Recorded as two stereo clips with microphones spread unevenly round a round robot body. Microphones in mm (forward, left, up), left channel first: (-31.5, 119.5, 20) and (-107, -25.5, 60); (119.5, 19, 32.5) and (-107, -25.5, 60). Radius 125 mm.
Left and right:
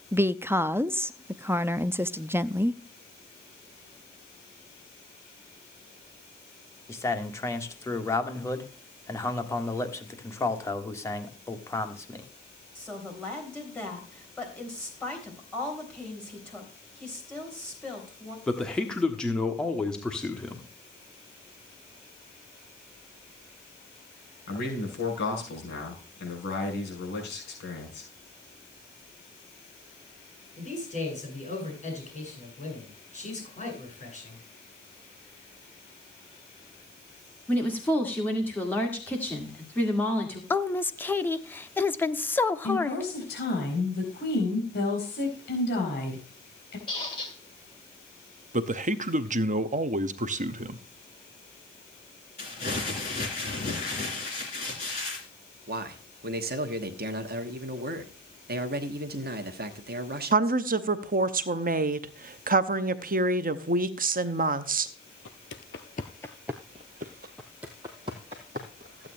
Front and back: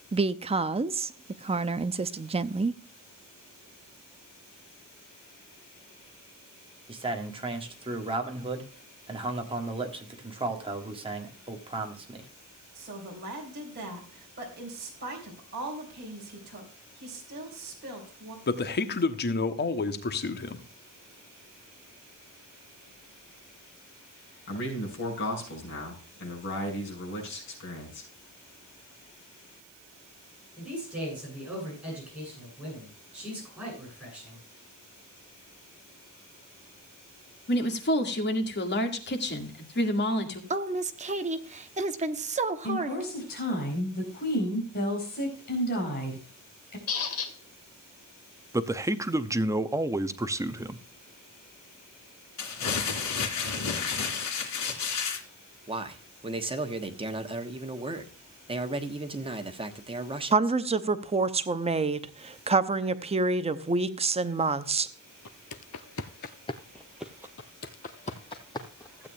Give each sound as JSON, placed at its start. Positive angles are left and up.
{"t": 0.1, "sound": "a woman speaking", "azimuth_deg": 150, "distance_m": 0.6}
{"t": 6.9, "sound": "a man speaking", "azimuth_deg": 120, "distance_m": 1.8}
{"t": 12.8, "sound": "a woman speaking", "azimuth_deg": 145, "distance_m": 3.5}
{"t": 18.5, "sound": "a man speaking", "azimuth_deg": -10, "distance_m": 1.1}
{"t": 24.5, "sound": "a man speaking", "azimuth_deg": 50, "distance_m": 6.0}
{"t": 30.6, "sound": "a man speaking", "azimuth_deg": 105, "distance_m": 9.5}
{"t": 37.5, "sound": "a woman speaking", "azimuth_deg": -5, "distance_m": 1.9}
{"t": 40.5, "sound": "a woman speaking", "azimuth_deg": 130, "distance_m": 1.1}
{"t": 42.6, "sound": "a woman speaking", "azimuth_deg": 60, "distance_m": 4.0}
{"t": 46.9, "sound": "a squeak", "azimuth_deg": 0, "distance_m": 2.0}
{"t": 48.5, "sound": "a man speaking", "azimuth_deg": -90, "distance_m": 0.7}
{"t": 52.4, "sound": "crumpling", "azimuth_deg": 0, "distance_m": 2.5}
{"t": 55.7, "sound": "a man speaking", "azimuth_deg": -100, "distance_m": 1.2}
{"t": 60.3, "sound": "a woman speaking", "azimuth_deg": -110, "distance_m": 0.8}
{"t": 65.2, "sound": "footsteps", "azimuth_deg": 40, "distance_m": 1.1}
{"t": 67.4, "sound": "footsteps", "azimuth_deg": -30, "distance_m": 1.3}